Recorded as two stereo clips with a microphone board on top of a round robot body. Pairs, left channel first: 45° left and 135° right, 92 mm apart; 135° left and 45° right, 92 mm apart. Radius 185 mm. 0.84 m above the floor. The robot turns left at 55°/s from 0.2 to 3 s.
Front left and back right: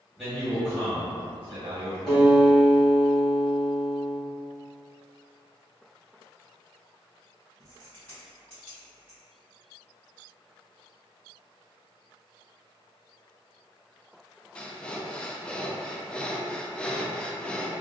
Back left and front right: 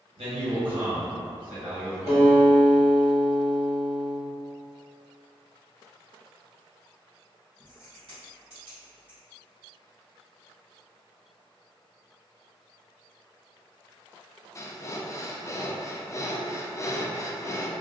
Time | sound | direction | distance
0.2 | a man speaking | 50° right | 1.4 m
2.1 | a guitar | 40° right | 1.4 m
7.6 | a crack | 30° right | 1.0 m
14.6 | breathing | 120° left | 0.6 m